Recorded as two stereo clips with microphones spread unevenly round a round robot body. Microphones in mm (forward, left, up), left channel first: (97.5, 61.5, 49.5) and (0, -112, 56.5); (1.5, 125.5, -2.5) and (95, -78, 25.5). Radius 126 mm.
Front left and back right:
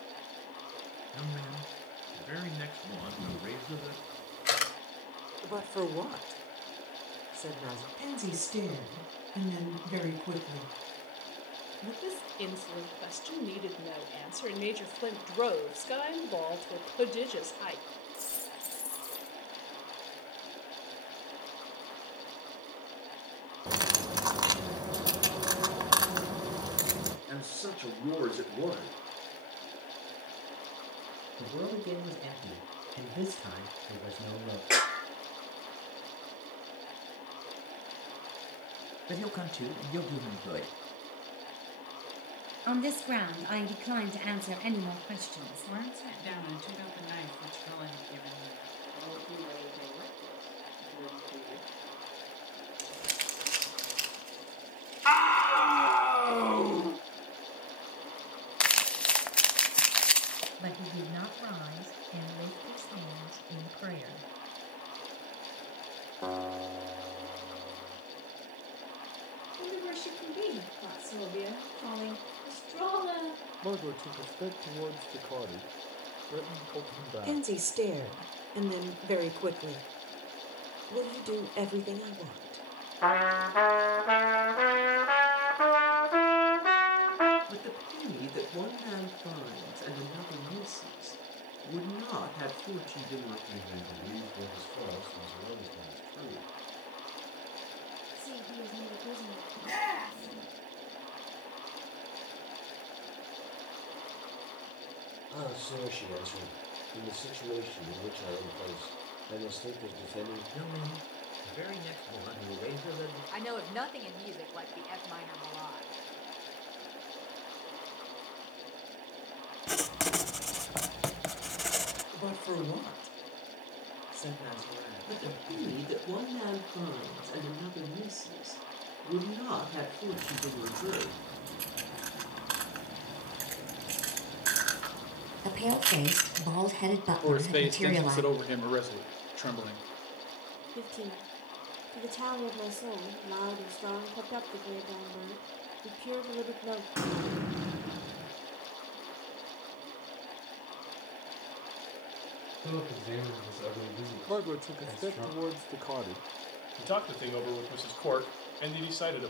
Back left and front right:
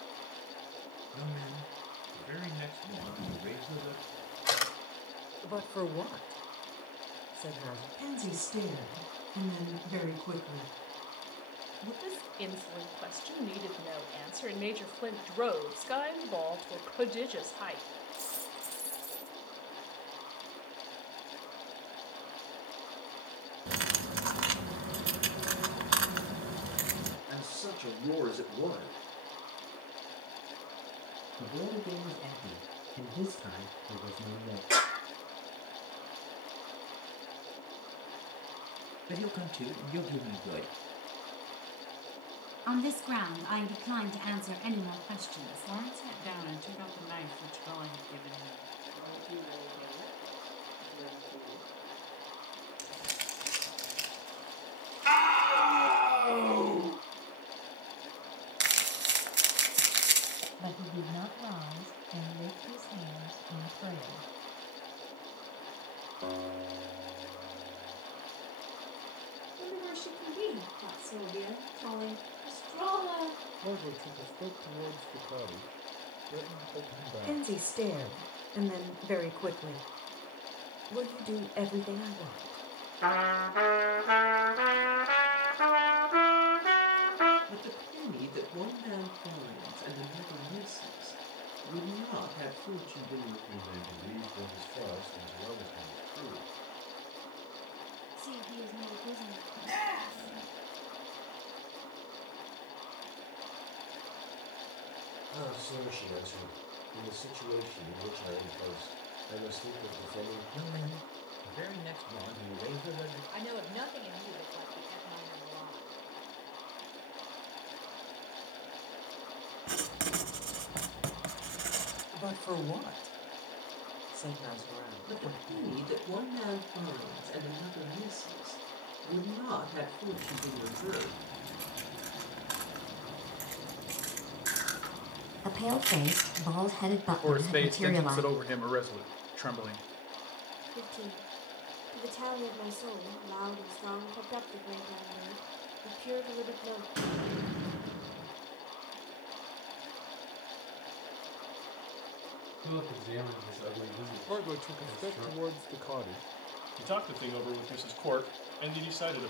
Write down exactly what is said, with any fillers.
And then the very next one, you raise the whip. But for what? Said Mazzy. Pansy stared, and then very quickly. This insolent question needed no answer, and Major Flint drove Sky and the Ball to a prodigious height. And such a roar as it was. The world again was empty, and this time there was no note. But he'll come to, and you'll give me good. On this ground, I decline to answer any more questions. Warren sat down and took out the knife which Cullen had given him. All of you ready to do it? Ow! But he did not rise and lift his hands in prayer. I wonder where she can be, thought Sylvia, calling, Estrella! Margaret took a step towards the cottage. Breton pulled him back. Pansy stared, and then very quickly. Will you do everything I want? But the penny that one man finds and another misses would not have fortune deliberately been believed what is false as well as what is true. See, he is made a prisoner. Yes! Ah, sir, she answered, in the situation in which I am placed, I must think of defending. No, ma'am. The very next one who raised the letter. I know of nothing in music like the F minor melodic. But for what? Said Nazareth. But the penny that one man finds and another misses would not have fortune to reserve. A pale-faced, bald-headed butler had materialized. Stood over him, irresolute, trembling. Fifteen. To the tower of my soul, loud and strong, crept up the great brown bird, with pure deliberate note. Philip examined this ugly visit. Margaret took a step towards the cottage. He talked the thing over with Missus Cork, and they decided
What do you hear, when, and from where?
1.1 s a man speaking: 20° right, 4.5 m
3.0 s a camera shutter: 50° left, 2.5 m
5.4 s a woman speaking: 175° left, 1.0 m
8.0 s a woman speaking: 65° right, 3 m
12.0 s a woman speaking: 25° left, 1.7 m
18.1 s a dropped coin: 5° right, 8.5 m
23.7 s cutlery clinking: 50° right, 0.9 m
27.3 s a man speaking: 35° right, 5.5 m
31.4 s a man speaking: 125° right, 1.8 m
34.7 s a clap: 30° right, 7.5 m
39.1 s a man speaking: 10° right, 3 m
42.7 s a woman speaking: 75° right, 2 m
45.7 s a woman speaking: 40° left, 3.5 m
48.9 s a woman speaking: 35° right, 8.5 m
52.8 s crumpling: 110° right, 1.9 m
55.0 s a scream: 20° right, 6 m
58.6 s crumpling: 25° right, 1.1 m
60.6 s a woman speaking: 135° right, 1.6 m
66.2 s a guitar: 50° right, 1.6 m
69.6 s a woman speaking: straight ahead, 6.5 m
73.6 s a man speaking: 80° right, 1.1 m
77.2 s a woman speaking: 155° right, 1.2 m
83.0 s a trumpet: 20° right, 8 m
87.5 s a woman speaking: 15° right, 4.5 m
93.5 s a man speaking: 30° left, 4.5 m
98.2 s a woman speaking: 5° right, 7 m
99.6 s a shout: 20° right, 6 m
105.3 s a man speaking: 20° right, 8.5 m
110.5 s a man speaking: 70° left, 1.7 m
113.3 s a woman speaking: 20° right, 1.5 m
119.7 s writing: 30° right, 0.7 m
122.1 s a woman speaking: 55° left, 1.8 m
125.1 s a woman speaking: 45° right, 4.5 m
130.1 s cutlery clinking: 115° right, 1.3 m
135.4 s a woman speaking: 150° right, 1.7 m
137.2 s a man speaking: 50° left, 1.7 m
140.8 s a woman speaking: 105° right, 1.6 m
147.0 s an explosion: 40° right, 2.5 m
152.6 s a man speaking: 35° right, 8 m
154.3 s a man speaking: 165° right, 0.8 m
156.8 s a man speaking: straight ahead, 2.5 m